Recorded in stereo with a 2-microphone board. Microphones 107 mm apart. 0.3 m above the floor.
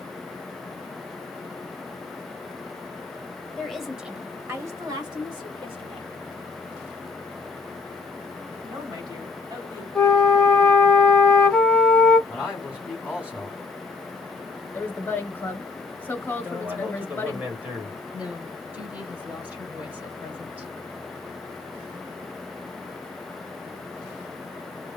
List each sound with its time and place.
3.6 s a woman speaking: 5° left (ahead or behind), 1.2 m; by 6.1 s 55° right (ahead or behind), 1.8 m
8.7 s a woman speaking: 40° right (ahead or behind), 2.5 m
9.9 s a flute: 10° left (ahead or behind), 1.2 m
12.3 s a man speaking: 10° right (ahead or behind), 2 m
14.7 s a woman speaking: 20° left (ahead or behind), 1.1 m
16.4 s a man speaking: 15° right (ahead or behind), 1.3 m
18.1 s a woman speaking: 15° right (ahead or behind), 1.3 m